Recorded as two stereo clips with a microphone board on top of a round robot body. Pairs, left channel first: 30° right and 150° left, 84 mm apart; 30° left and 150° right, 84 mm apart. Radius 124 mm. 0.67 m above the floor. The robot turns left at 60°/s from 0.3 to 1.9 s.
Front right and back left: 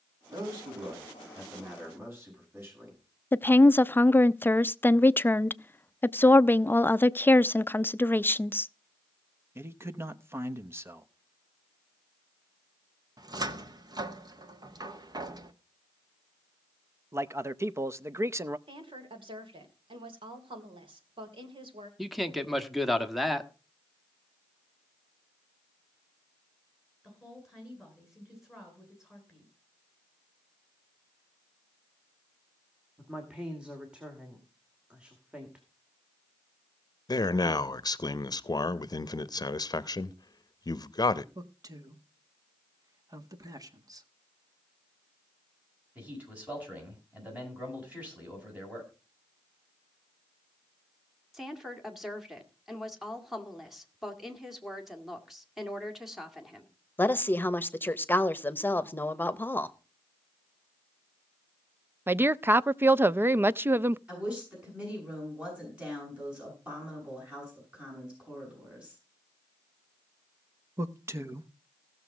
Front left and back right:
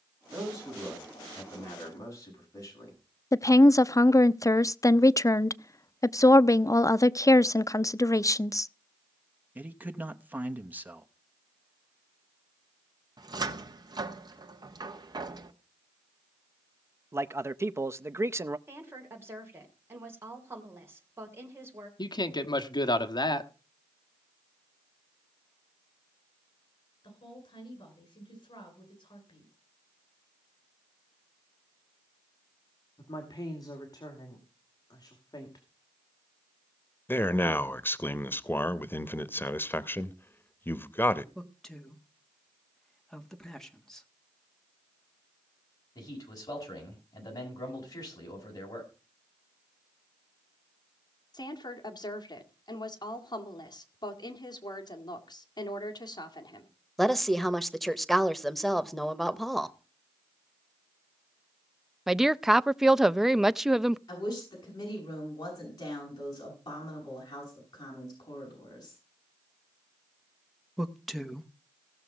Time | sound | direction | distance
0.3 | a man speaking | straight behind | 9 m
3.3 | a woman speaking | 20° left | 0.6 m
9.6 | a man speaking | 165° left | 1.1 m
13.2 | a cupboard door | straight behind | 1.3 m
17.1 | a man speaking | straight behind | 0.8 m
18.7 | a woman speaking | 150° left | 2.5 m
22.0 | a man speaking | 60° left | 1.4 m
27.0 | a woman speaking | 65° left | 9 m
33.0 | a woman speaking | 70° left | 2.5 m
37.1 | a man speaking | 25° right | 0.8 m
41.4 | a man speaking | 115° left | 1.8 m
46.0 | a man speaking | 80° left | 7 m
51.3 | a woman speaking | 65° left | 2.5 m
57.0 | a woman speaking | 55° right | 1.2 m
62.1 | a woman speaking | 130° left | 0.5 m
64.1 | a woman speaking | 75° left | 6.5 m
70.8 | a man speaking | 120° left | 1.2 m